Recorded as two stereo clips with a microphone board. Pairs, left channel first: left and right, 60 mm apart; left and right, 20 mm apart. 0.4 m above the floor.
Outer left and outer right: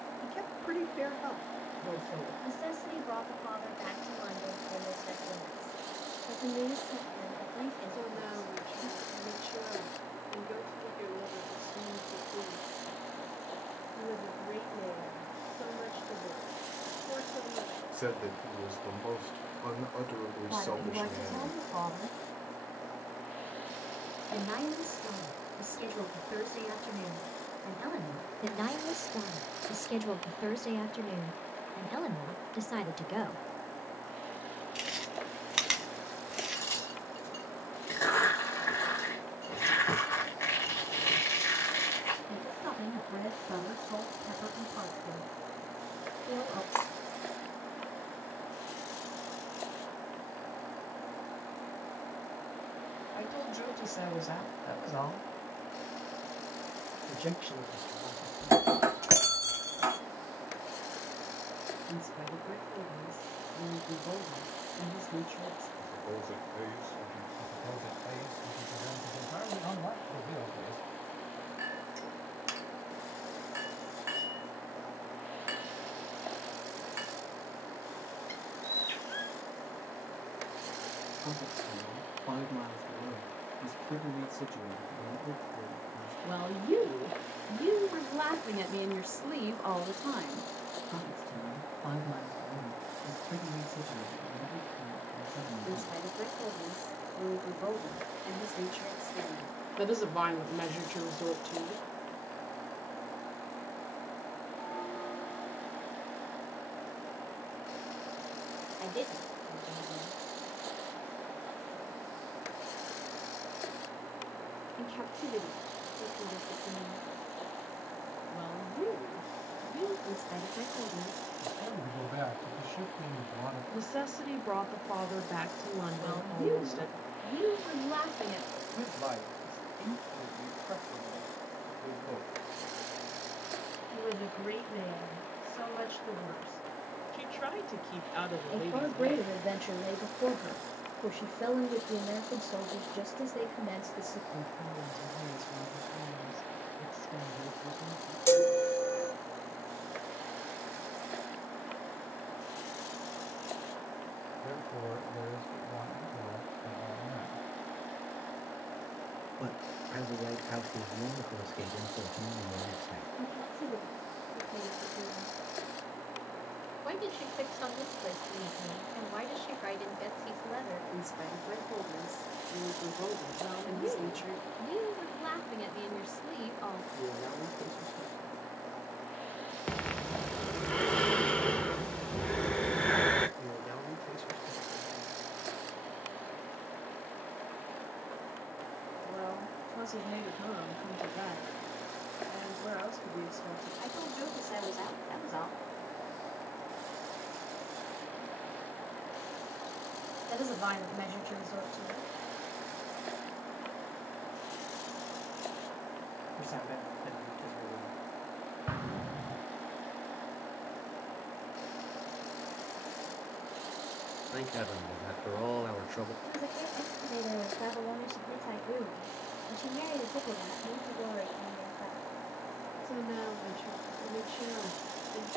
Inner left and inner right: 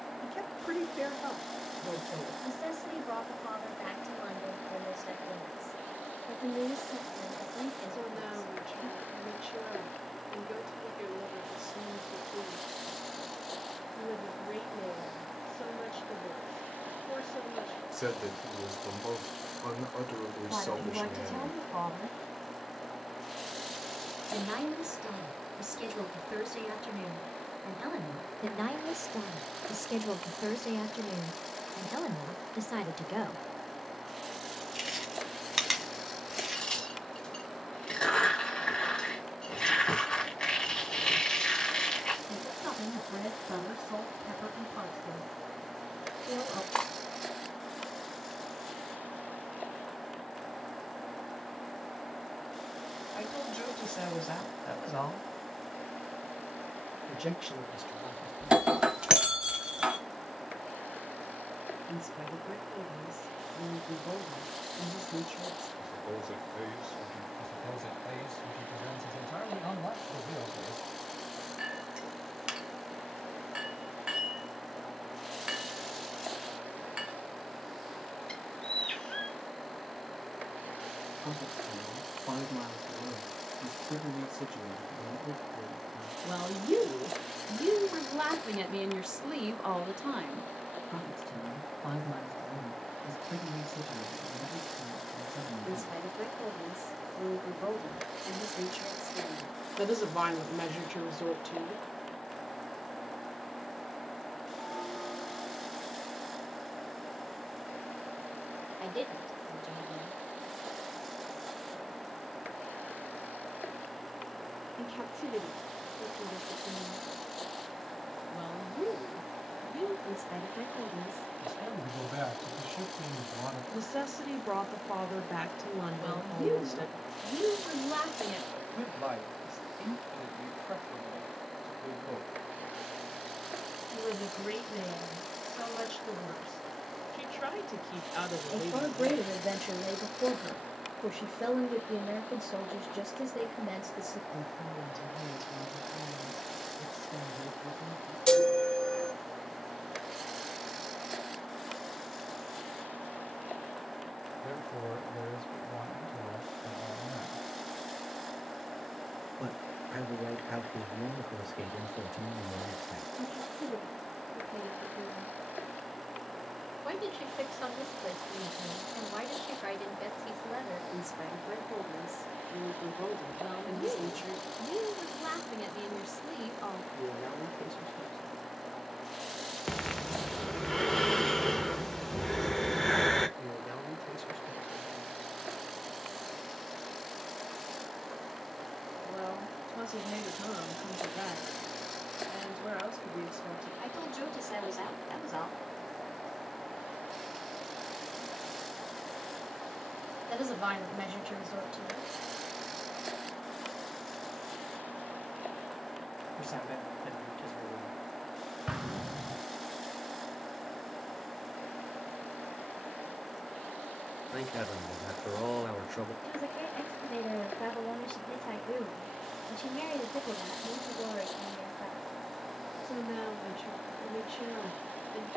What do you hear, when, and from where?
0.2 s a woman speaking: 10° left (ahead or behind), 1.0 m; by 2.3 s 10° right (ahead or behind), 1.3 m
2.4 s a woman speaking: 10° left (ahead or behind), 1.7 m
7.9 s a woman speaking: 30° right (ahead or behind), 1.1 m
13.9 s a woman speaking: 35° left (ahead or behind), 1.2 m
17.9 s a man speaking: 25° right (ahead or behind), 1.3 m
20.5 s a woman speaking: 45° right (ahead or behind), 2.5 m
24.3 s a woman speaking: 40° right (ahead or behind), 2.5 m
28.4 s a woman speaking: centre (ahead or behind), 0.8 m
34.8 s chewing: 10° right (ahead or behind), 1.5 m
36.5 s a crack: 45° left (ahead or behind), 2 m
42.3 s a woman speaking: 40° right (ahead or behind), 2.5 m
46.7 s cutlery clinking: 45° left (ahead or behind), 0.6 m
53.1 s a woman speaking: 65° left (ahead or behind), 2.5 m
57.1 s a man speaking: 25° right (ahead or behind), 1.0 m
58.4 s breaking glass: 55° right (ahead or behind), 1.0 m
61.9 s a woman speaking: 35° right (ahead or behind), 1.6 m
65.8 s a man speaking: 45° right (ahead or behind), 1.9 m
67.4 s a man speaking: 25° left (ahead or behind), 3 m
71.6 s a clink: 50° right (ahead or behind), 1.2 m
78.3 s a bird: 45° left (ahead or behind), 2.5 m
81.2 s a man speaking: 45° right (ahead or behind), 2 m
86.2 s a woman speaking: 40° right (ahead or behind), 1.1 m
90.9 s a man speaking: 10° left (ahead or behind), 2.5 m
95.6 s a woman speaking: 15° right (ahead or behind), 2.0 m
99.8 s a woman speaking: 10° right (ahead or behind), 0.9 m
104.6 s a bell: 20° left (ahead or behind), 1.1 m
108.8 s a woman speaking: 10° right (ahead or behind), 1.7 m
114.8 s a woman speaking: centre (ahead or behind), 1.0 m
118.3 s a woman speaking: 25° left (ahead or behind), 0.9 m
120.0 s a woman speaking: 5° left (ahead or behind), 1.2 m
121.4 s a man speaking: 60° right (ahead or behind), 3 m
123.7 s a woman speaking: 10° right (ahead or behind), 0.9 m
126.0 s a woman speaking: 40° right (ahead or behind), 2 m
128.5 s a man speaking: 35° right (ahead or behind), 2 m
133.9 s a woman speaking: 30° left (ahead or behind), 3 m
137.1 s a woman speaking: 10° left (ahead or behind), 0.8 m
138.5 s a woman speaking: 25° right (ahead or behind), 1.1 m
144.3 s a woman speaking: 10° left (ahead or behind), 0.8 m
148.3 s a chime: 40° left (ahead or behind), 0.5 m
154.4 s a man speaking: 30° left (ahead or behind), 1.3 m
159.4 s a man speaking: 5° right (ahead or behind), 1.0 m
163.2 s a woman speaking: 50° left (ahead or behind), 2 m
166.8 s a woman speaking: centre (ahead or behind), 1.5 m
170.9 s a woman speaking: 5° right (ahead or behind), 1.5 m
173.4 s a woman speaking: 15° left (ahead or behind), 0.9 m
176.9 s a man speaking: 35° left (ahead or behind), 0.9 m
179.7 s breathing: 20° left (ahead or behind), 0.6 m
183.4 s a man speaking: 15° left (ahead or behind), 1.4 m
189.0 s a woman speaking: 60° right (ahead or behind), 1.7 m
193.8 s a woman speaking: 30° left (ahead or behind), 2.5 m
200.3 s a woman speaking: 50° right (ahead or behind), 2 m
206.4 s a man speaking: 35° left (ahead or behind), 2 m
208.7 s an explosion: 45° right (ahead or behind), 0.9 m
214.3 s a man speaking: centre (ahead or behind), 0.9 m
216.2 s a woman speaking: 50° left (ahead or behind), 2 m
222.8 s a woman speaking: 5° right (ahead or behind), 1.6 m